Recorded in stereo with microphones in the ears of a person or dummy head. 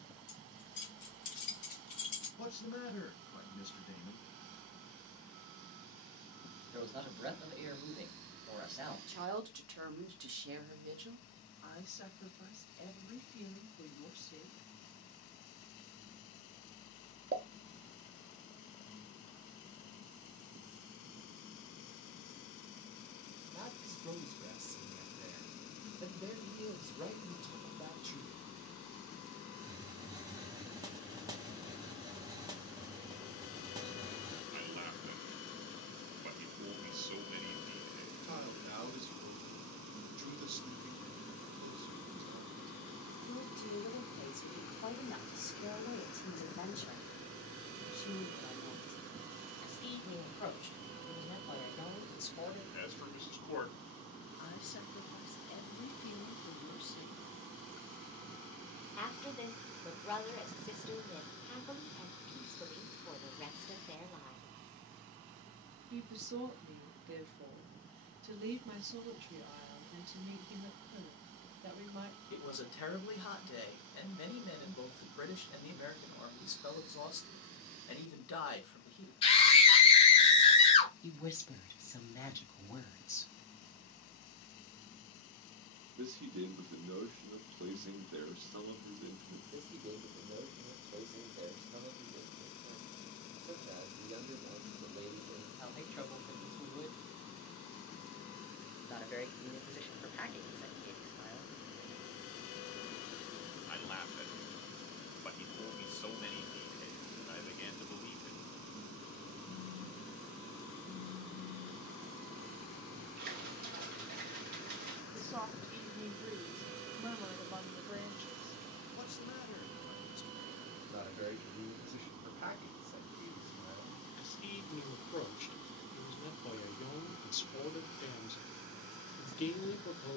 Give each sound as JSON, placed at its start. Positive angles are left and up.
{"t": 0.3, "sound": "keys jangling", "side_deg": 65, "distance_m": 1.5}
{"t": 2.4, "sound": "a man speaking", "side_deg": 80, "distance_m": 1.8}
{"t": 6.7, "sound": "a man speaking", "side_deg": -25, "distance_m": 1.2}
{"t": 9.1, "sound": "a woman speaking", "side_deg": -60, "distance_m": 0.8}
{"t": 11.6, "sound": "a woman speaking", "side_deg": 55, "distance_m": 1.1}
{"t": 17.3, "sound": "a pop", "side_deg": -40, "distance_m": 0.5}
{"t": 23.5, "sound": "a man speaking", "side_deg": 0, "distance_m": 0.9}
{"t": 29.6, "sound": "a hiss", "side_deg": -15, "distance_m": 0.5}
{"t": 34.5, "sound": "a man speaking", "side_deg": -45, "distance_m": 0.6}
{"t": 38.2, "sound": "a man speaking", "side_deg": -50, "distance_m": 1.0}
{"t": 43.2, "sound": "a woman speaking", "side_deg": 65, "distance_m": 1.4}
{"t": 49.6, "sound": "a man speaking", "side_deg": 25, "distance_m": 1.5}
{"t": 52.7, "sound": "a man speaking", "side_deg": 75, "distance_m": 1.1}
{"t": 54.4, "sound": "a woman speaking", "side_deg": 60, "distance_m": 0.5}
{"t": 59.0, "sound": "a woman speaking", "side_deg": 5, "distance_m": 0.7}
{"t": 65.9, "sound": "a woman speaking", "side_deg": -60, "distance_m": 1.0}
{"t": 72.3, "sound": "a woman speaking", "side_deg": 65, "distance_m": 1.1}
{"t": 79.2, "sound": "a scream", "side_deg": 25, "distance_m": 0.6}
{"t": 81.0, "sound": "a woman speaking", "side_deg": 15, "distance_m": 0.7}
{"t": 86.0, "sound": "a man speaking", "side_deg": -70, "distance_m": 1.0}
{"t": 89.5, "sound": "a man speaking", "side_deg": -30, "distance_m": 0.7}
{"t": 95.6, "sound": "a man speaking", "side_deg": 10, "distance_m": 1.0}
{"t": 98.9, "sound": "a man speaking", "side_deg": 10, "distance_m": 0.6}
{"t": 103.7, "sound": "a man speaking", "side_deg": 10, "distance_m": 0.6}
{"t": 109.5, "sound": "a phone buzzing", "side_deg": 30, "distance_m": 1.8}
{"t": 113.2, "sound": "a splash", "side_deg": -45, "distance_m": 1.0}
{"t": 115.1, "sound": "a woman speaking", "side_deg": -10, "distance_m": 0.6}
{"t": 119.0, "sound": "a man speaking", "side_deg": 70, "distance_m": 0.6}
{"t": 120.9, "sound": "a man speaking", "side_deg": -45, "distance_m": 0.8}
{"t": 124.2, "sound": "a man speaking", "side_deg": 40, "distance_m": 0.6}